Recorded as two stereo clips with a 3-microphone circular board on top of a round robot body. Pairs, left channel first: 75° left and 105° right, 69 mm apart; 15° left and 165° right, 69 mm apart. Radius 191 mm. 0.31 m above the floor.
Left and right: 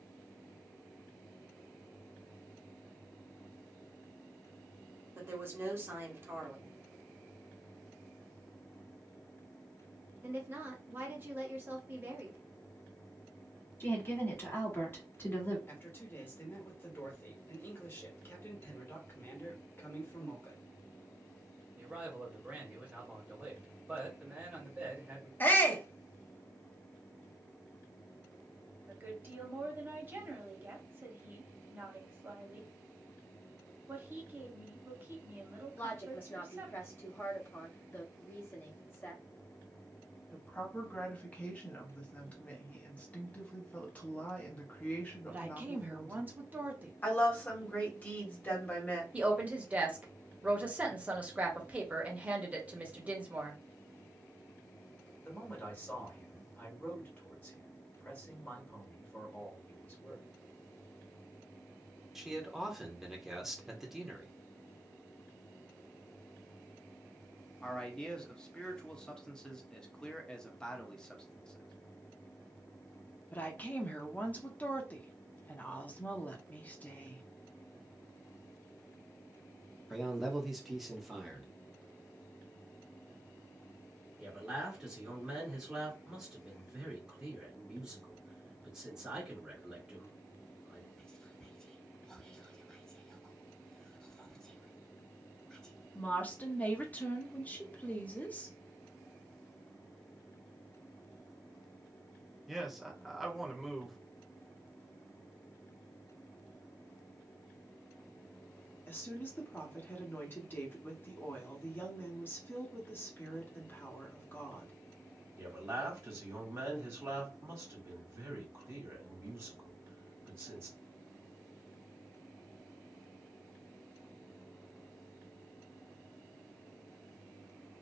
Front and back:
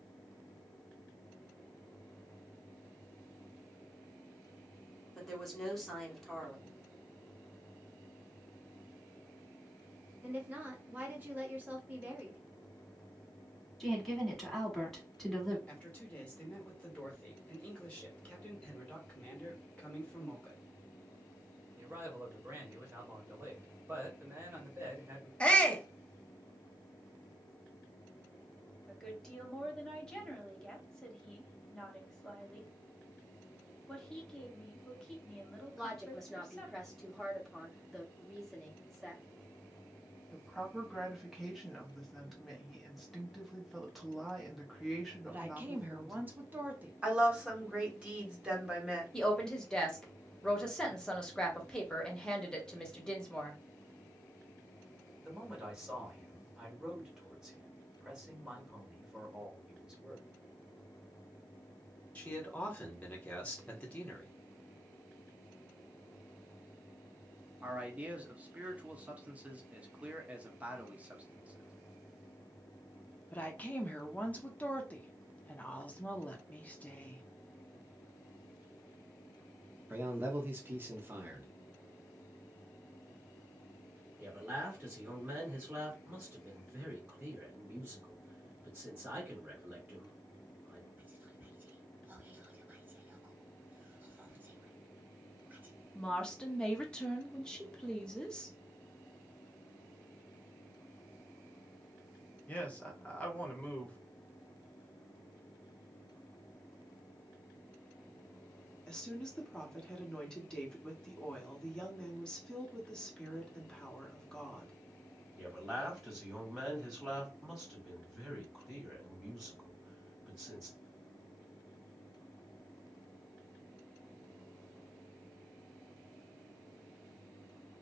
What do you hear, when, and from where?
5.2 s a woman speaking: 70° right, 1.3 m
10.2 s a woman speaking: 130° right, 1.3 m
13.8 s a woman speaking: 100° left, 1.8 m
15.7 s a man speaking: 70° left, 1.5 m
21.8 s a man speaking: 155° right, 1.4 m
25.4 s a shout: 65° left, 0.9 m
28.9 s a woman speaking: 60° right, 1.3 m
35.8 s a woman speaking: 100° left, 1.2 m
40.3 s a woman speaking: 105° left, 0.9 m
45.3 s a woman speaking: 135° right, 0.9 m
47.0 s a woman speaking: 130° left, 1.5 m
49.1 s a woman speaking: 55° right, 1.2 m
55.2 s a man speaking: 125° left, 1.6 m
62.1 s a man speaking: 30° right, 0.9 m
67.6 s a man speaking: 145° left, 0.9 m
73.3 s a woman speaking: 50° left, 0.9 m
79.9 s a man speaking: 170° left, 1.0 m
84.2 s a man speaking: 165° right, 1.4 m
91.0 s whispering: 150° left, 1.2 m
96.0 s a woman speaking: 75° left, 0.9 m
102.5 s a man speaking: 20° right, 1.1 m
108.9 s a woman speaking: 80° left, 1.2 m
115.4 s a man speaking: 80° right, 1.8 m